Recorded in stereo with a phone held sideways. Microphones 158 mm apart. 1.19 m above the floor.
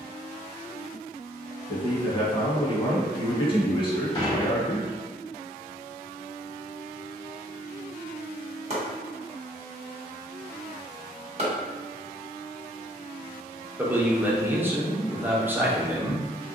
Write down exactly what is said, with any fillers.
The thief had I found what he wanted, he would continue his search, I argued. But will you let me in soon without citing them?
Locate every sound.
1.7 s a man speaking: 30° left (ahead or behind), 1.5 m
4.2 s dishes clattering: 35° left (ahead or behind), 1.5 m
8.7 s chopping: 45° right (ahead or behind), 1.2 m
13.8 s a man speaking: 10° right (ahead or behind), 0.7 m